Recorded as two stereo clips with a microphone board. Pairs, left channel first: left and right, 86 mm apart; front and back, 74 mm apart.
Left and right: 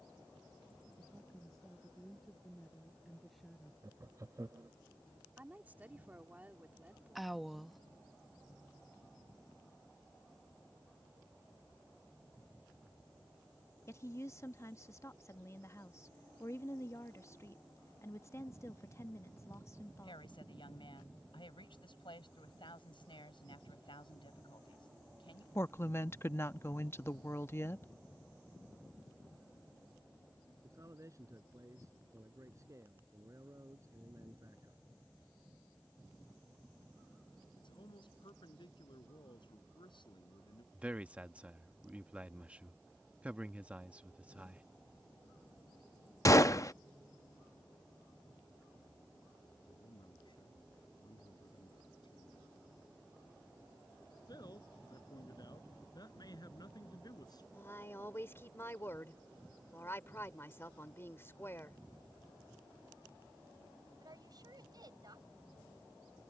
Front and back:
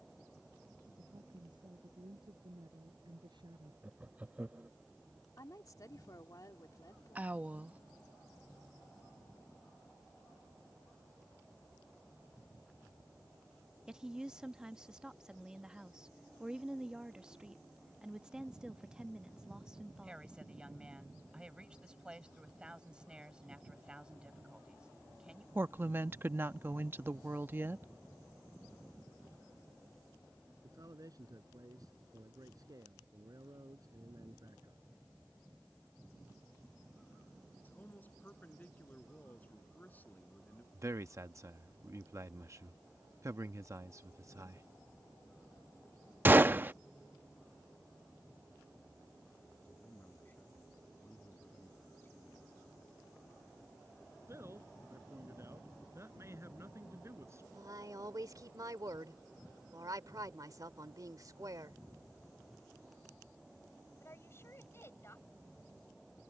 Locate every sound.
1.0 s a woman speaking: 175° left; by 3.7 s straight behind
3.8 s laughter: 115° right
5.4 s a woman speaking: 20° right
7.2 s a woman speaking: straight behind
13.9 s a woman speaking: 110° left
20.0 s a woman speaking: 105° left
25.6 s a woman speaking: 135° left
30.6 s a man speaking: 140° right
37.6 s a man speaking: 70° left
40.7 s a man speaking: 160° right
46.2 s a gunshot: 125° left
49.6 s a man speaking: 65° left
54.3 s a man speaking: 130° left
57.5 s a woman speaking: 150° left
64.0 s a woman speaking: 50° right